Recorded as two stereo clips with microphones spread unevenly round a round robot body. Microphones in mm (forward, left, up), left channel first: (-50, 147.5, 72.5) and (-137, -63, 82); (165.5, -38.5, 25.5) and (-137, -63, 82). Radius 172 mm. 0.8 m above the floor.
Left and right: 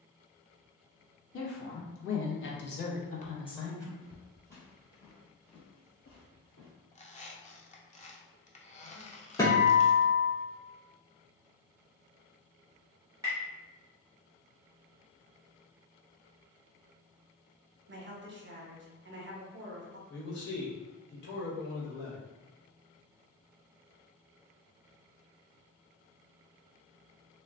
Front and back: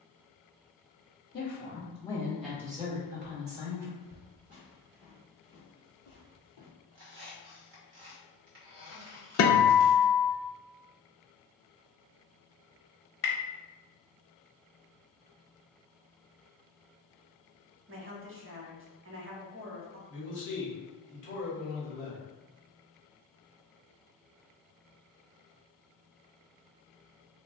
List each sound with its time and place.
1.3 s a woman speaking: 55° left, 1.1 m; by 3.9 s 145° left, 1.0 m
4.0 s footsteps: 150° left, 1.1 m; by 6.7 s 20° left, 1.1 m
6.9 s a squeak: 130° left, 0.8 m
9.4 s a guitar: 5° right, 0.5 m
13.2 s tapping: 35° right, 0.6 m
17.9 s a woman speaking: 125° right, 0.8 m
20.1 s a man speaking: 40° left, 1.2 m